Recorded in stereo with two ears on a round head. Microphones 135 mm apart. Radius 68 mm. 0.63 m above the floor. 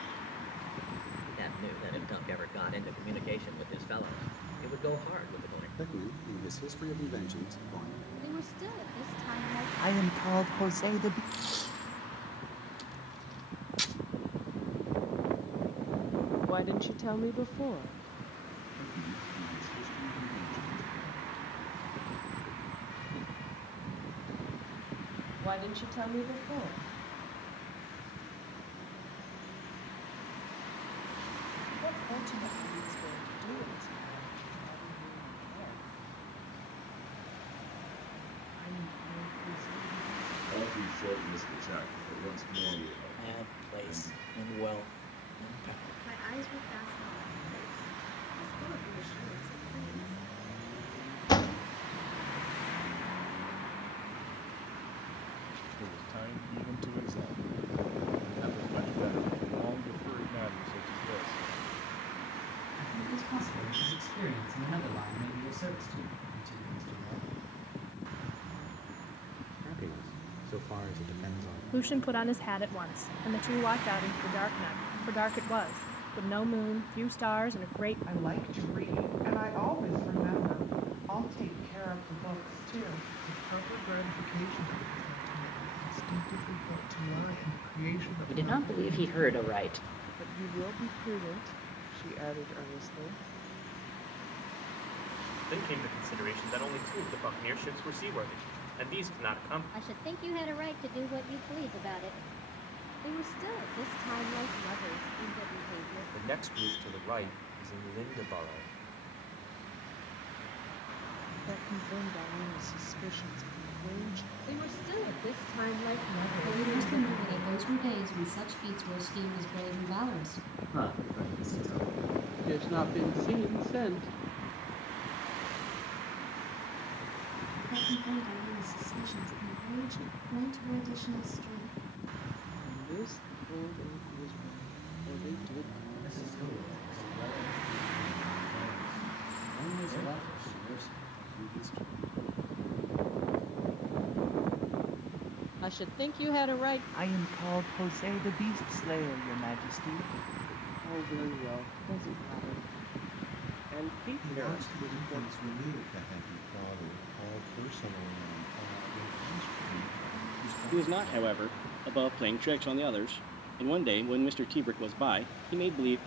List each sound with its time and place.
1.4 s a man speaking: 70° left (ahead or behind), 2.5 m
5.8 s a man speaking: 25° left (ahead or behind), 1.9 m
8.2 s a woman speaking: 25° right (ahead or behind), 1.1 m
9.8 s a man speaking: 25° left (ahead or behind), 0.6 m
11.3 s tape being pulled: centre (ahead or behind), 1.9 m
16.5 s a woman speaking: 25° left (ahead or behind), 0.7 m
18.8 s a man speaking: 50° left (ahead or behind), 4 m
25.4 s a woman speaking: 30° right (ahead or behind), 5.5 m
31.8 s a woman speaking: 45° left (ahead or behind), 4.5 m
38.5 s a man speaking: 20° right (ahead or behind), 9 m
40.5 s a man speaking: 25° right (ahead or behind), 10 m
43.2 s a man speaking: 40° left (ahead or behind), 1.5 m
46.0 s a woman speaking: centre (ahead or behind), 9.5 m
51.3 s a door slam: 25° left (ahead or behind), 0.7 m
55.8 s a man speaking: 30° right (ahead or behind), 1.3 m
62.8 s a man speaking: 20° right (ahead or behind), 5.5 m
69.6 s a man speaking: 25° right (ahead or behind), 1.7 m
71.7 s a woman speaking: 15° left (ahead or behind), 0.9 m
78.1 s a woman speaking: 5° right (ahead or behind), 5 m
83.3 s a woman speaking: 75° left (ahead or behind), 3 m
88.3 s a man speaking: 10° left (ahead or behind), 2.5 m
90.2 s a woman speaking: centre (ahead or behind), 0.6 m
95.5 s a man speaking: 15° right (ahead or behind), 3 m
99.7 s a woman speaking: 5° right (ahead or behind), 1.1 m
103.0 s a woman speaking: 20° left (ahead or behind), 0.7 m
106.1 s a man speaking: 25° right (ahead or behind), 2 m
111.5 s a woman speaking: 25° right (ahead or behind), 1.0 m
114.5 s a woman speaking: 65° left (ahead or behind), 3 m
116.4 s a woman speaking: 30° right (ahead or behind), 5 m
120.7 s a man speaking: centre (ahead or behind), 8 m
122.5 s a woman speaking: centre (ahead or behind), 1.4 m
127.7 s a woman speaking: 25° right (ahead or behind), 6.5 m
132.6 s a woman speaking: 30° left (ahead or behind), 1.3 m
136.0 s a man speaking: 10° right (ahead or behind), 5.5 m
139.5 s a man speaking: 15° left (ahead or behind), 5 m
145.6 s a woman speaking: 25° left (ahead or behind), 0.6 m
146.9 s a man speaking: 10° left (ahead or behind), 0.6 m
150.8 s a woman speaking: 10° right (ahead or behind), 0.8 m
154.2 s a man speaking: 20° right (ahead or behind), 8 m
155.9 s a man speaking: 50° left (ahead or behind), 3 m
160.7 s a man speaking: 35° right (ahead or behind), 0.7 m